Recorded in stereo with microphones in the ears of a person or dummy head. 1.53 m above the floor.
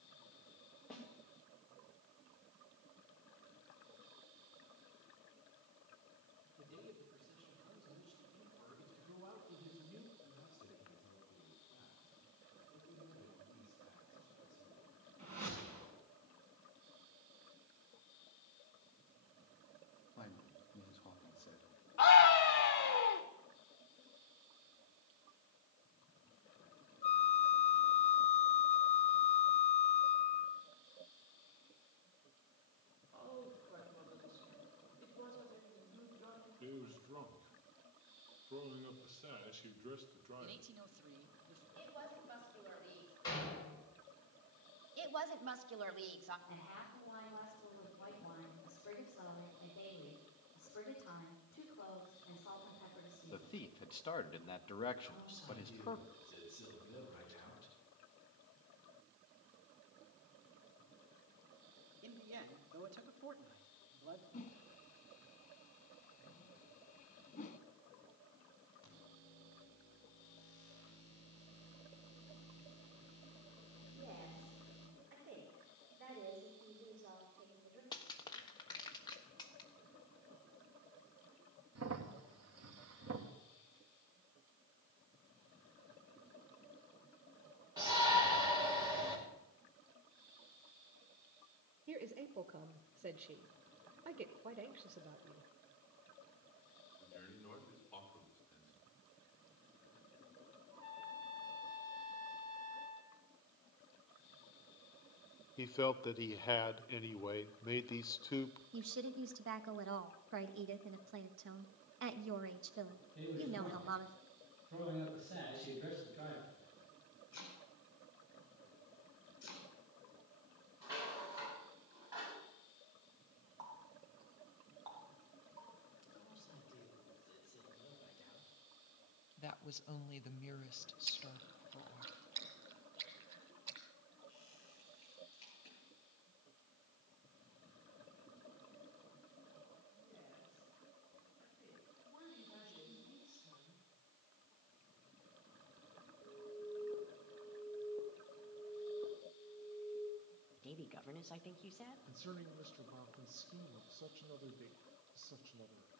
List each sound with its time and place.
0.9 s a snare drum: 5° left (ahead or behind), 4 m
6.6 s a man speaking: 55° right (ahead or behind), 3 m
10.2 s a man speaking: 65° left (ahead or behind), 5.5 m
15.2 s a whoosh: 35° right (ahead or behind), 5 m
20.2 s a man speaking: 35° left (ahead or behind), 1.9 m
22.0 s a scream: 65° left (ahead or behind), 1.4 m
27.0 s a flute: 35° left (ahead or behind), 0.5 m
33.1 s a woman speaking: 35° right (ahead or behind), 4 m
36.6 s a man speaking: 35° right (ahead or behind), 2 m
40.4 s a man speaking: 75° right (ahead or behind), 1.5 m
41.8 s a woman speaking: 45° right (ahead or behind), 5.5 m
43.2 s a door slam: 25° left (ahead or behind), 6 m
45.0 s a woman speaking: 75° right (ahead or behind), 1.5 m
46.5 s a woman speaking: 75° left (ahead or behind), 7 m
53.3 s a man speaking: 30° left (ahead or behind), 1.0 m
55.0 s a man speaking: 25° left (ahead or behind), 9 m
62.0 s a man speaking: 80° right, 1.8 m
64.3 s a whoosh: 45° left (ahead or behind), 1.2 m
68.8 s a microwave: 25° left (ahead or behind), 6.5 m
73.9 s a woman speaking: 50° right (ahead or behind), 5 m
77.9 s crushing: 25° left (ahead or behind), 1.3 m
81.8 s a crack: 75° right (ahead or behind), 1.7 m
87.8 s a shout: 15° right (ahead or behind), 4.5 m
91.9 s a woman speaking: 40° right (ahead or behind), 1.0 m
97.0 s a man speaking: 10° left (ahead or behind), 4 m
100.7 s a trumpet: 25° left (ahead or behind), 4.5 m
105.6 s a man speaking: 20° left (ahead or behind), 0.6 m
108.7 s a woman speaking: 65° right (ahead or behind), 1.1 m
113.2 s a man speaking: 40° right (ahead or behind), 8.5 m
117.3 s chopping: 65° left (ahead or behind), 4.5 m
120.8 s a rattle: 15° right (ahead or behind), 10 m
123.6 s a running tap: 30° right (ahead or behind), 2.5 m
126.1 s a man speaking: 35° left (ahead or behind), 5 m
129.4 s a woman speaking: 40° left (ahead or behind), 0.7 m
131.1 s chewing: 30° right (ahead or behind), 1.9 m
134.3 s a squeak: 35° left (ahead or behind), 9 m
139.9 s a woman speaking: centre (ahead or behind), 9.5 m
142.1 s a woman speaking: 70° left (ahead or behind), 8.5 m
146.2 s an alarm: 25° left (ahead or behind), 2.5 m
150.6 s a woman speaking: 5° left (ahead or behind), 1.0 m
152.1 s a man speaking: 65° right (ahead or behind), 0.9 m